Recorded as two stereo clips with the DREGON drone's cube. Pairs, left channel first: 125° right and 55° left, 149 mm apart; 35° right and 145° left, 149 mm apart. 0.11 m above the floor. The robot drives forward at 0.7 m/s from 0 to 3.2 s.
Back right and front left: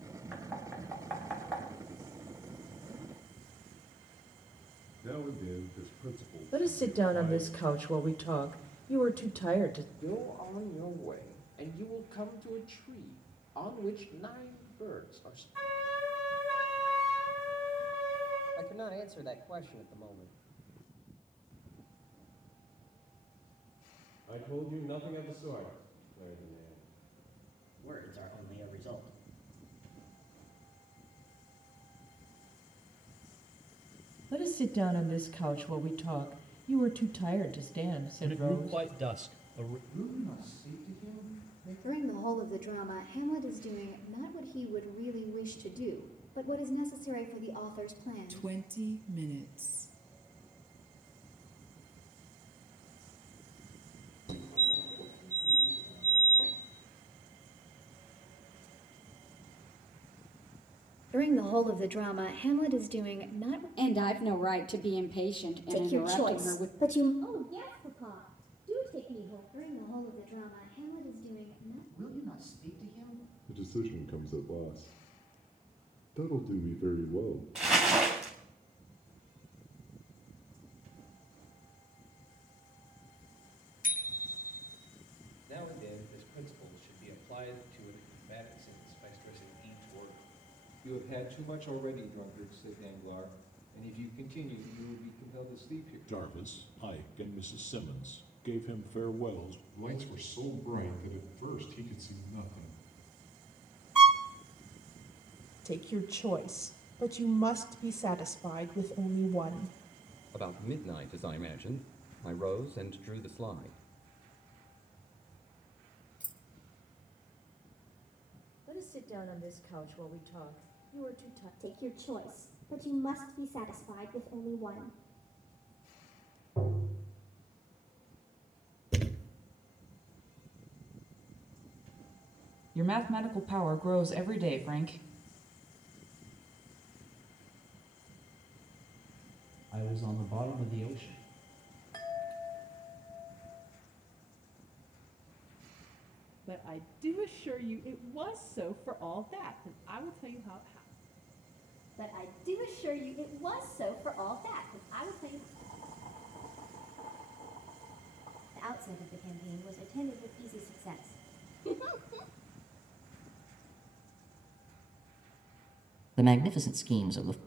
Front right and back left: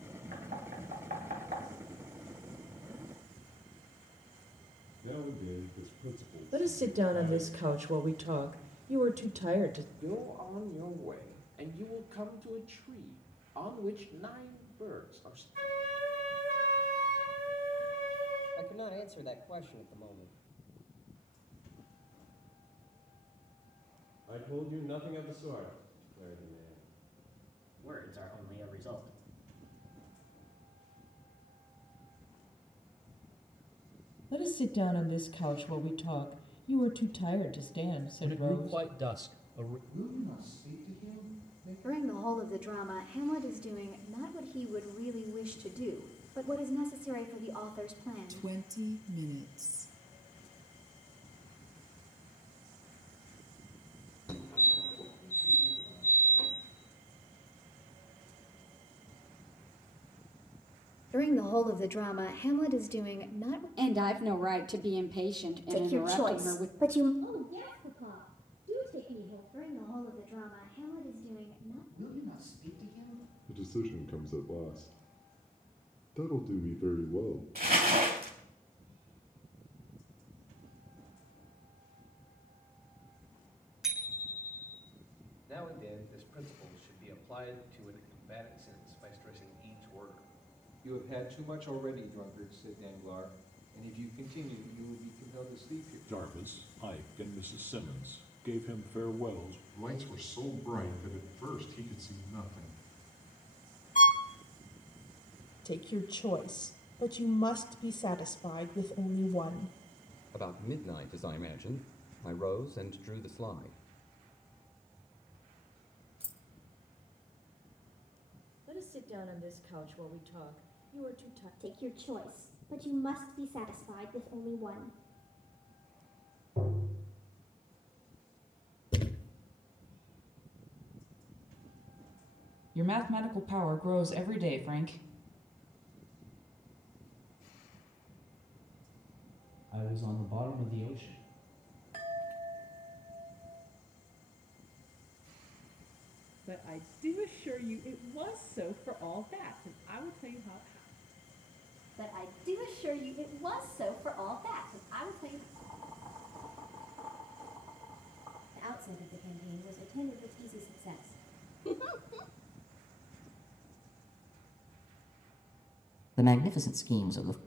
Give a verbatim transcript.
Now and then, his principles... Let us sit down on this couch while we talk. You are too tired to... Go on your way, and you will come to a tree on which nine birds are... I cannot answer that question at the moment. I told you nothing of the sort. Words are only a result. Let us sit down on this couch while we talk. You are too tired to stand, said Rose. And it grew quite dusk. A Rue must speak to him. During the whole of the drama, Hamlet is doing not what he would really wish to do, but what is necessary for the author's plan. Twenty minutes. During the whole of the drama, Hamlet is doing not... And I've no right to be impatient and take your choice, her with... But you... Oh, yes, Papa. Do take me home. During the whole of the drama, Hamlet is doing not... Will you not speak to him? The decision comes at last. That'll do me very well. Now and then, his principles should be applied to a dramatic sense by stressing each word. You have had too much already, drunkard, said Danglars, and if you continue, you will be compelled to sleep here. Jarvis, Ike, and Missus Simmons gave him farewells. Lights were so bright that at first he could see nothing. Take your choice, but you must be satisfied with only one. About midnight, as I imagined, I rose and drew the slide. Let us sit down on this couch while we talk. You are too tough. Take your choice, but you must be satisfied with only one. Your mathematical power grows every day, Frank. I was on the bottom of the ocean. But I do assure you it was so for all that, and I will tell you how it happened. But I do assure you it was so for all that, and I will tell you... The outset of the campaign was attended with easy success. The magnificent schemes of the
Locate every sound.
0.3 s knocking: 140° left, 4.5 m; by 1.6 s 150° left, 5 m
5.0 s a man speaking: 130° left, 4 m
6.5 s a woman speaking: 160° left, 1.9 m
9.9 s a man speaking: 175° right, 2.5 m
15.6 s a flute: 140° left, 6 m
18.6 s a man speaking: 70° right, 1.9 m
24.3 s a man speaking: straight behind, 5.5 m
27.8 s a man speaking: 155° right, 6.5 m
34.3 s a woman speaking: 50° right, 1.7 m
38.2 s a man speaking: 135° left, 1.1 m
39.9 s a man speaking: 155° left, 7 m
41.8 s a woman speaking: 135° right, 3 m
48.3 s a woman speaking: 115° left, 1.6 m
54.3 s a fire alarm: 115° right, 3.5 m
61.1 s a woman speaking: 70° right, 1.2 m
63.8 s a woman speaking: 165° right, 1.9 m
65.7 s a woman speaking: 145° right, 3 m
67.2 s a woman speaking: 125° left, 3 m
69.5 s a woman speaking: 140° right, 4.5 m
71.9 s a man speaking: 155° left, 10 m
73.5 s a man speaking: 115° right, 1.7 m
77.5 s crumpling: 140° left, 2.5 m
83.8 s a bicycle bell: 130° right, 2.5 m
85.5 s a man speaking: 135° right, 7 m
90.8 s a man speaking: 160° right, 6.5 m
96.1 s a man speaking: 140° right, 2 m
99.7 s a man speaking: 130° right, 8.5 m
104.0 s a violin: 30° right, 0.8 m
105.7 s a woman speaking: 70° right, 1.5 m
110.3 s a man speaking: 75° right, 1.1 m
116.2 s keys jangling: 130° left, 1.2 m
118.7 s a woman speaking: 165° left, 2.5 m
121.6 s a woman speaking: straight behind, 1.8 m
126.6 s tapping: 165° left, 8.5 m
128.9 s a thud: 35° right, 0.6 m
132.8 s a woman speaking: 135° left, 2 m
139.7 s a man speaking: 140° left, 2.5 m
141.9 s a chime: 175° left, 1.8 m
146.5 s a woman speaking: 95° left, 1.4 m
152.0 s a woman speaking: 165° right, 3 m
155.6 s boiling: 155° right, 5 m
158.6 s a woman speaking: 140° left, 3.5 m
161.7 s a giggle: 85° right, 1.1 m
166.2 s a man speaking: 30° right, 1.2 m